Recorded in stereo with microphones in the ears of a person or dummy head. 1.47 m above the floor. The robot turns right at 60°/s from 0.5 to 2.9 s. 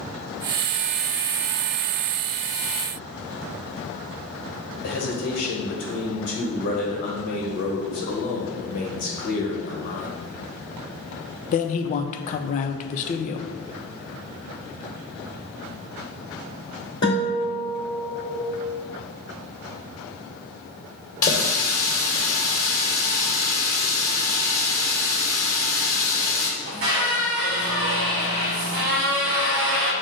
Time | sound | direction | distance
4.8 | a man speaking | 50° left (ahead or behind) | 1.1 m
11.5 | a man speaking | 45° left (ahead or behind) | 0.5 m
17.0 | a guitar | 20° left (ahead or behind) | 2.0 m
21.2 | a running tap | 20° left (ahead or behind) | 1.3 m
26.6 | a squeak | 55° right (ahead or behind) | 0.6 m